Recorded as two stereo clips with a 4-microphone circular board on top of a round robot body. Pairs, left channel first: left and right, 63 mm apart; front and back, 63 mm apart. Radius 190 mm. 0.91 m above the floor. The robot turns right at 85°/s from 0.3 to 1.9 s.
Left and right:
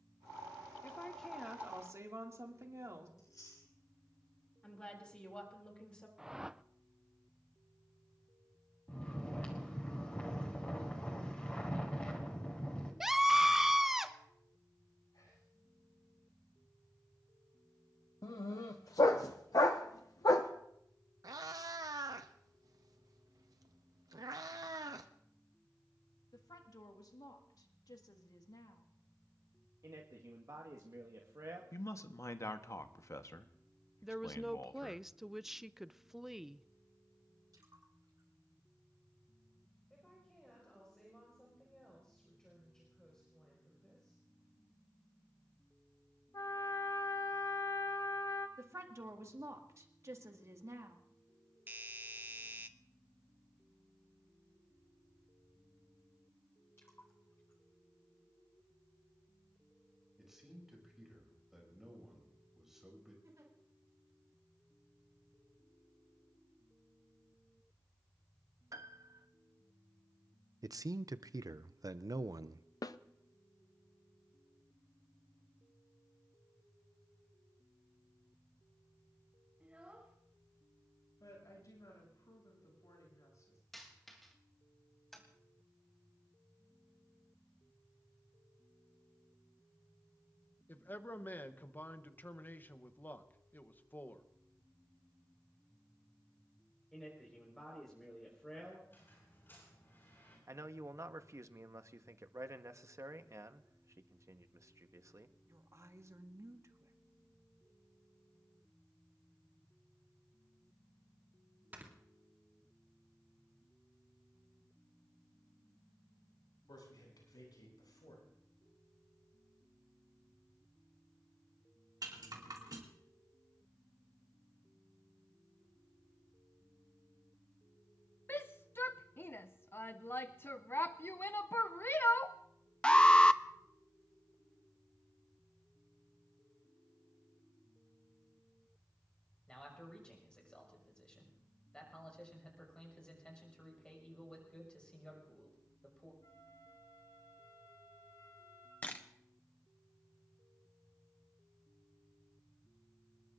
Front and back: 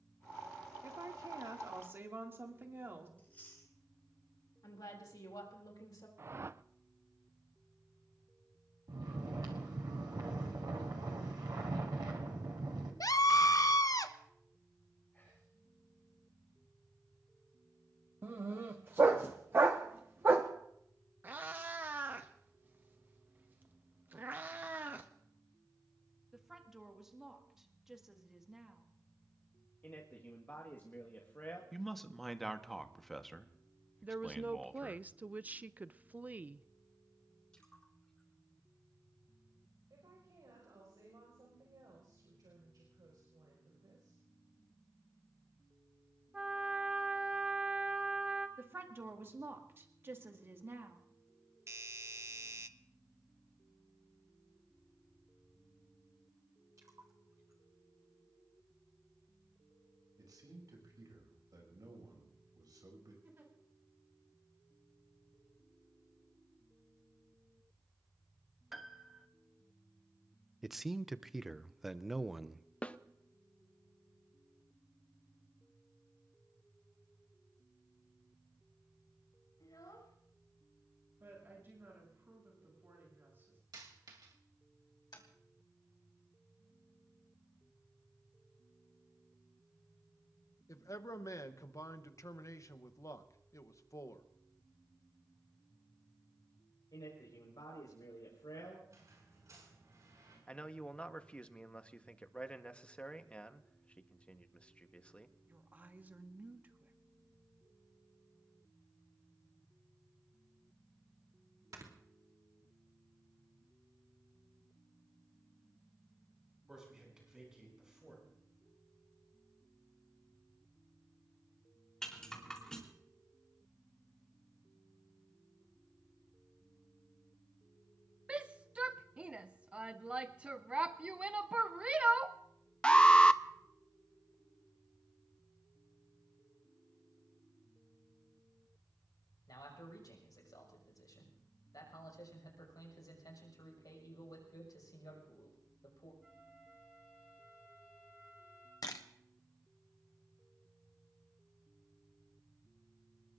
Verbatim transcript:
If I can't, I'll save on something else. I'm glad to see you up and looking so... The front door was locked, just as it is now. In it, the human body is merely a frail... You mustn't mind our talk, Professor. There was no Walter. place to which she could flee. If I can't, I'll save on something else, returned the jocose philanthropist. The front door was locked, just as it is now. It seemed to Peter that no one was so big. It seemed to Peter that no one Hello? But I do not approve of the boarding house system. If ever a man combined determination with luck, it was Fuller. In it, the human body is merely a frail... I know you will not refuse me unless you think it right and necessary, and, she continued mischievously, your eyes are new to it. Of course, we had to vacate the fort. Mister Penis, I'd like to wrap you in a burrito! Now, after reaching his exalted position, that politician had proclaimed his intention to repay evil with good to Senor Gould, the poor...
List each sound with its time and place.
0.8 s a woman speaking: 140° left, 2.5 m; by 3.1 s 130° right, 2.5 m
3.2 s chewing: 65° left, 6.5 m
4.6 s a woman speaking: 15° left, 3 m
6.2 s a whoosh: 165° right, 0.6 m
8.9 s snoring: 160° left, 1.6 m
13.0 s a scream: 5° right, 1.1 m
15.1 s whispering: 70° left, 8.5 m
18.2 s a dog barking: 125° left, 0.7 m
21.2 s a cat meowing: 120° right, 0.6 m
26.3 s a woman speaking: 95° left, 1.8 m
29.8 s a man speaking: 60° right, 1.6 m
31.7 s a man speaking: 85° left, 1.2 m
34.0 s a woman speaking: 165° right, 0.6 m
37.5 s a splash: 75° right, 4.5 m
39.9 s a woman speaking: 170° left, 5 m
46.3 s a trumpet: 110° left, 2.5 m
48.6 s a woman speaking: 130° right, 2.0 m
51.7 s a doorbell: 145° right, 1.1 m
56.8 s a splash: 145° left, 0.8 m
60.2 s a man speaking: 175° right, 7 m
63.2 s a giggle: 130° right, 4 m
68.7 s a piano: 90° right, 1.3 m
70.6 s a man speaking: 95° right, 0.6 m
72.8 s a snare drum: 70° left, 0.6 m
79.6 s a child speaking: 15° right, 8 m
81.2 s a woman speaking: 125° left, 8 m
83.7 s a dropped coin: 175° left, 3 m
85.1 s tapping: 5° left, 2 m
90.7 s a man speaking: 30° left, 1.1 m
96.9 s a man speaking: 5° left, 5 m
98.9 s a squeak: 145° left, 7.5 m
100.5 s a man speaking: 65° right, 1.2 m
105.5 s a woman speaking: 120° right, 1.5 m
111.7 s snoring: 150° right, 3 m
116.7 s a man speaking: 100° left, 8.5 m
122.0 s a rattle: 80° right, 3.5 m
128.3 s a shout: 120° left, 0.7 m
132.8 s an alarm: 40° left, 0.9 m
139.5 s a man speaking: 15° left, 5.5 m
146.2 s a flute: 100° left, 8 m
148.8 s a camera shutter: 25° left, 0.9 m